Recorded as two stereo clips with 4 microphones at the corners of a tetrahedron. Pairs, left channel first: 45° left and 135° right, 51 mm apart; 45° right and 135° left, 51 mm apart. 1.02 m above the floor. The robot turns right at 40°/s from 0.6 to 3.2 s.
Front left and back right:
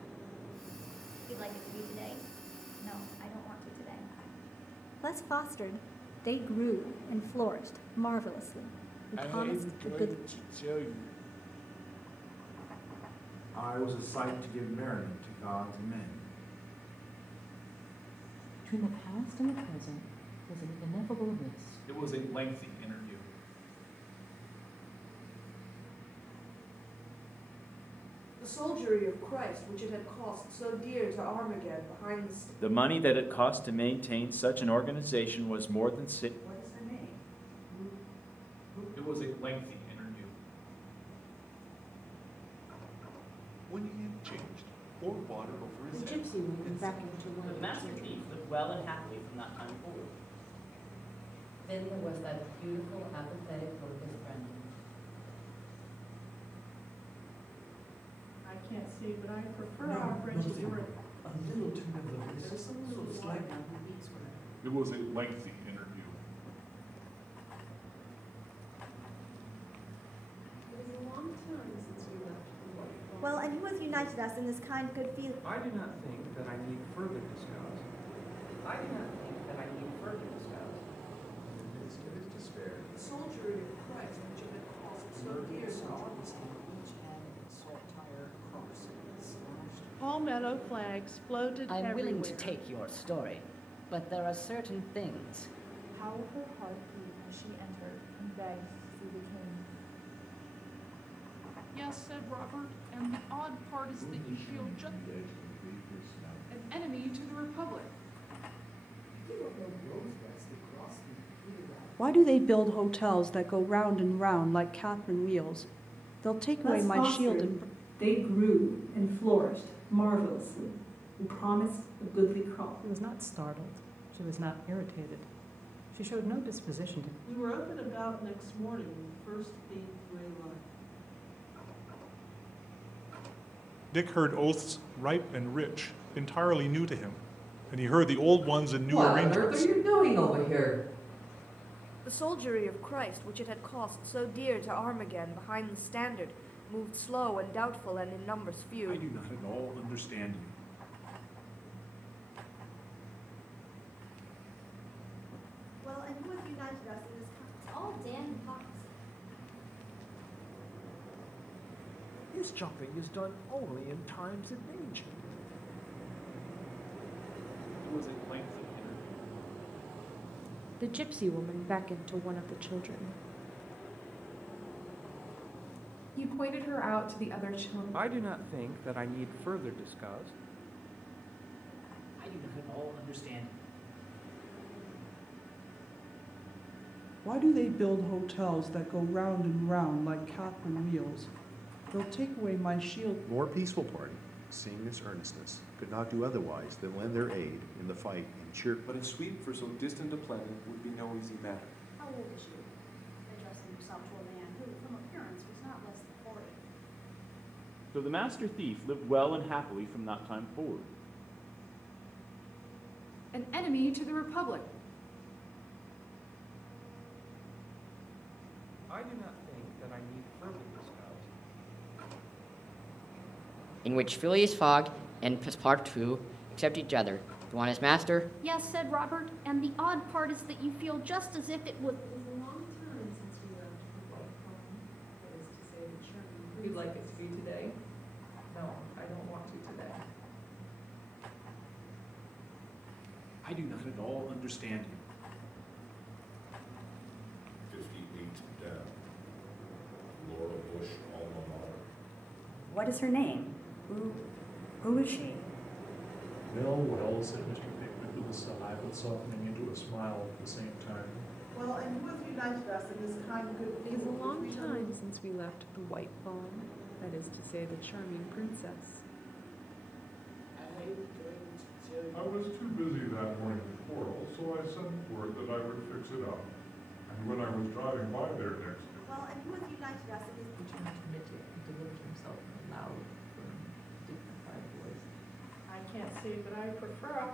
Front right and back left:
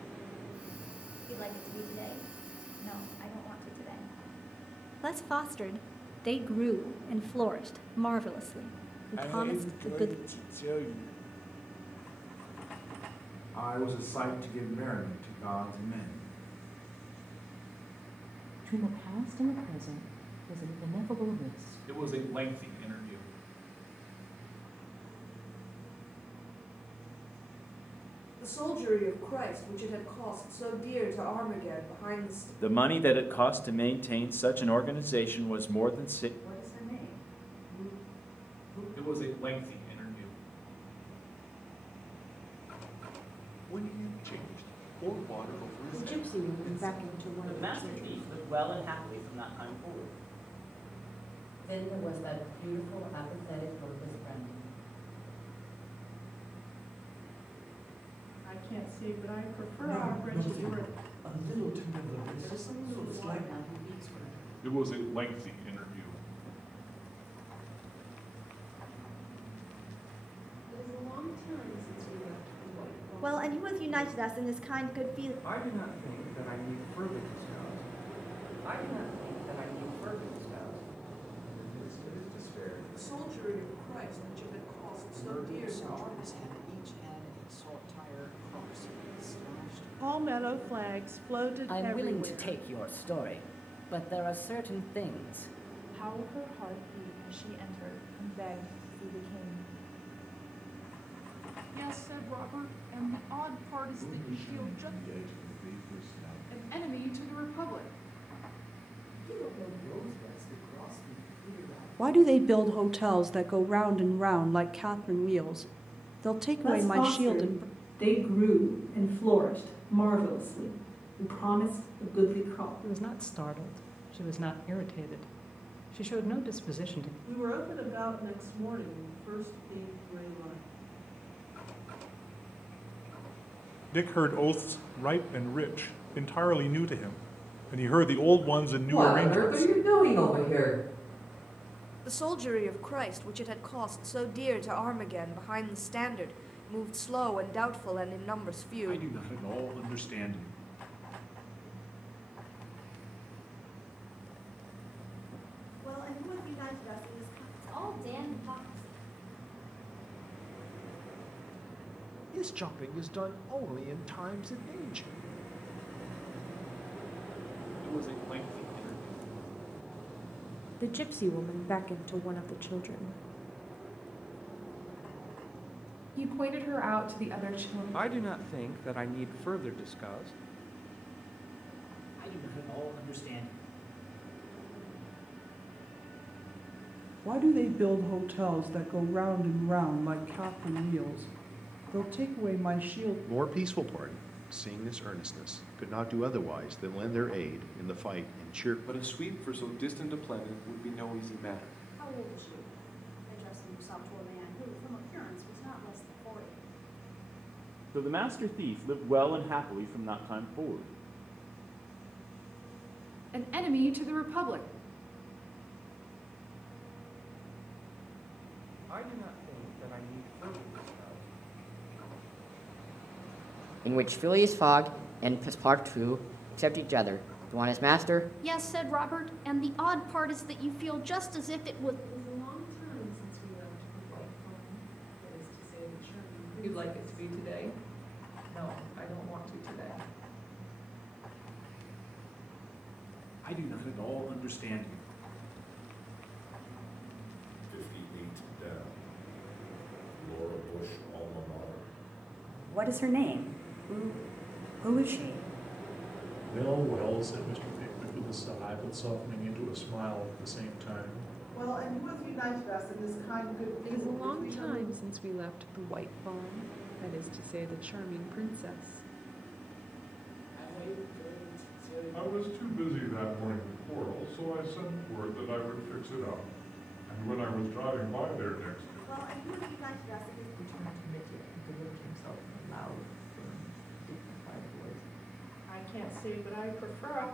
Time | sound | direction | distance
1.3 | a woman speaking | 80° right | 2 m
5.0 | a woman speaking | 35° left | 0.8 m
9.2 | a man speaking | 15° right | 0.9 m
13.5 | a man speaking | 5° right | 4 m
18.6 | a woman speaking | 95° left | 1.1 m
21.9 | a man speaking | 85° left | 3 m
28.4 | a woman speaking | 20° right | 5 m
32.6 | a man speaking | 5° right | 0.8 m
36.4 | a woman speaking | 30° right | 4 m
39.0 | a man speaking | 10° right | 3.5 m
43.7 | a man speaking | 65° right | 2 m
45.9 | a woman speaking | 10° left | 2.5 m
47.5 | a man speaking | 100° left | 4.5 m
51.6 | a woman speaking | 20° right | 5 m
58.4 | a woman speaking | 5° left | 7.5 m
59.8 | a woman speaking | 85° left | 5 m
62.4 | a woman speaking | 35° left | 7 m
64.6 | a man speaking | 115° right | 1.6 m
70.7 | a woman speaking | 60° left | 6 m
73.2 | a woman speaking | 155° right | 1.2 m
75.4 | a man speaking | 35° right | 3.5 m
78.6 | a man speaking | 85° left | 6 m
81.5 | a man speaking | 40° right | 3.5 m
82.9 | a woman speaking | 40° left | 7 m
85.1 | a man speaking | 40° left | 2.5 m
90.0 | a woman speaking | 110° left | 0.8 m
91.7 | a man speaking | 15° right | 0.9 m
95.9 | a woman speaking | 155° right | 1.5 m
101.7 | a woman speaking | 150° left | 1.1 m
103.9 | a man speaking | 55° left | 1.8 m
106.5 | a woman speaking | 65° right | 2.5 m
109.1 | a man speaking | 15° left | 5 m
112.0 | a woman speaking | 70° left | 0.6 m
116.6 | a woman speaking | 5° left | 3.5 m
122.8 | a woman speaking | 110° right | 1.1 m
127.3 | a woman speaking | 100° left | 3.5 m
133.9 | a man speaking | 45° right | 0.7 m
138.9 | a woman speaking | 50° right | 3 m
142.1 | a woman speaking | 30° left | 0.6 m
148.9 | a man speaking | 15° left | 1.5 m
155.8 | a woman speaking | 25° right | 4.5 m
157.5 | a woman speaking | 70° left | 3 m
162.3 | a man speaking | 70° left | 0.8 m
167.8 | a man speaking | 20° left | 1.7 m
170.8 | a woman speaking | 70° right | 0.8 m
176.2 | a woman speaking | 85° left | 1.8 m
177.9 | a man speaking | 110° right | 0.6 m
182.2 | a man speaking | 70° right | 3 m
187.2 | a woman speaking | 120° left | 0.9 m
193.3 | a man speaking | 155° right | 0.8 m
198.9 | a man speaking | 15° left | 1.6 m
202.0 | a woman speaking | 15° right | 3 m
207.9 | a man speaking | 145° left | 0.6 m
213.3 | a woman speaking | 85° left | 1.5 m
218.9 | a man speaking | 155° left | 1.7 m
223.8 | a man speaking | 145° left | 0.6 m
228.4 | a woman speaking | 115° right | 0.8 m
232.0 | a woman speaking | 5° left | 5 m
236.6 | a woman speaking | 15° left | 3.5 m
243.4 | a man speaking | 35° right | 1.4 m
247.7 | a man speaking | 30° right | 3 m
252.7 | a woman speaking | 95° left | 1.4 m
256.5 | a man speaking | 45° left | 4 m
261.6 | a woman speaking | 35° right | 7 m
263.9 | a woman speaking | 85° left | 0.7 m
270.6 | a man speaking | 65° right | 3.5 m
272.1 | a man speaking | 15° left | 6 m
279.1 | a woman speaking | 45° right | 3 m
280.6 | a woman speaking | 30° right | 4 m
285.7 | a woman speaking | 5° right | 3 m